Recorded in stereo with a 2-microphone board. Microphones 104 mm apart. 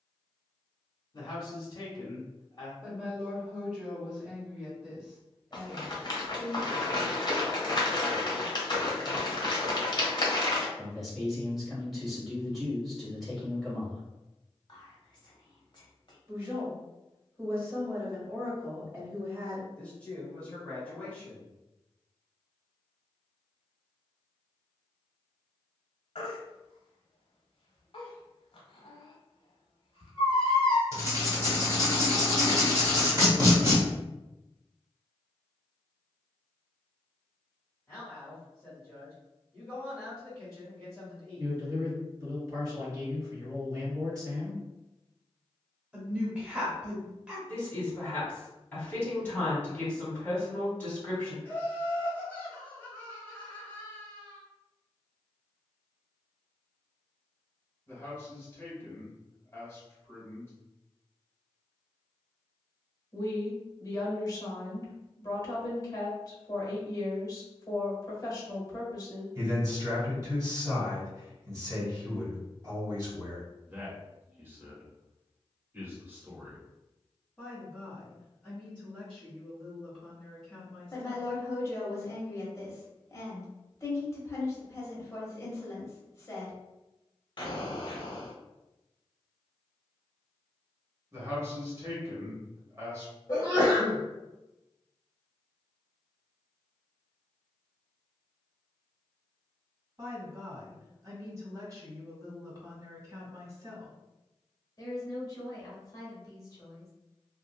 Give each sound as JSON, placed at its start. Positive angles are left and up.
{"t": 1.1, "sound": "a man speaking", "side_deg": 35, "distance_m": 1.3}
{"t": 2.8, "sound": "a woman speaking", "side_deg": -10, "distance_m": 1.3}
{"t": 5.5, "sound": "a rattle", "side_deg": 40, "distance_m": 1.6}
{"t": 10.8, "sound": "a man speaking", "side_deg": 0, "distance_m": 1.6}
{"t": 14.7, "sound": "whispering", "side_deg": 45, "distance_m": 1.3}
{"t": 16.3, "sound": "a woman speaking", "side_deg": -25, "distance_m": 1.7}
{"t": 19.8, "sound": "a man speaking", "side_deg": 10, "distance_m": 1.0}
{"t": 26.1, "sound": "a baby crying", "side_deg": 65, "distance_m": 0.8}
{"t": 30.9, "sound": "writing", "side_deg": -30, "distance_m": 1.7}
{"t": 37.9, "sound": "a man speaking", "side_deg": 15, "distance_m": 1.8}
{"t": 41.4, "sound": "a man speaking", "side_deg": -35, "distance_m": 1.9}
{"t": 45.9, "sound": "a woman speaking", "side_deg": -10, "distance_m": 1.1}
{"t": 47.5, "sound": "a woman speaking", "side_deg": 15, "distance_m": 1.9}
{"t": 51.5, "sound": "laughter", "side_deg": 20, "distance_m": 1.2}
{"t": 57.9, "sound": "a man speaking", "side_deg": 25, "distance_m": 1.6}
{"t": 63.1, "sound": "a woman speaking", "side_deg": 35, "distance_m": 1.2}
{"t": 69.3, "sound": "a man speaking", "side_deg": -30, "distance_m": 1.9}
{"t": 73.7, "sound": "a man speaking", "side_deg": -20, "distance_m": 1.3}
{"t": 77.4, "sound": "a woman speaking", "side_deg": 10, "distance_m": 1.7}
{"t": 80.9, "sound": "a woman speaking", "side_deg": 30, "distance_m": 1.2}
{"t": 87.4, "sound": "an explosion", "side_deg": 45, "distance_m": 0.6}
{"t": 91.1, "sound": "a man speaking", "side_deg": -25, "distance_m": 1.3}
{"t": 93.3, "sound": "a sneeze", "side_deg": 35, "distance_m": 1.7}
{"t": 100.0, "sound": "a woman speaking", "side_deg": -35, "distance_m": 2.0}
{"t": 104.8, "sound": "a woman speaking", "side_deg": 35, "distance_m": 1.2}